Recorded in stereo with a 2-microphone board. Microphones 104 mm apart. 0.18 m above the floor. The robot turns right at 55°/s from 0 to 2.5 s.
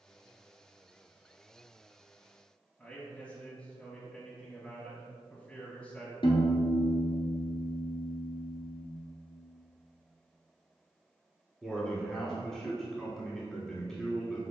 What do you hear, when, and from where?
2.8 s a man speaking: 10° left (ahead or behind), 1.0 m
6.2 s a piano: 55° left (ahead or behind), 1.0 m
11.6 s a man speaking: centre (ahead or behind), 1.3 m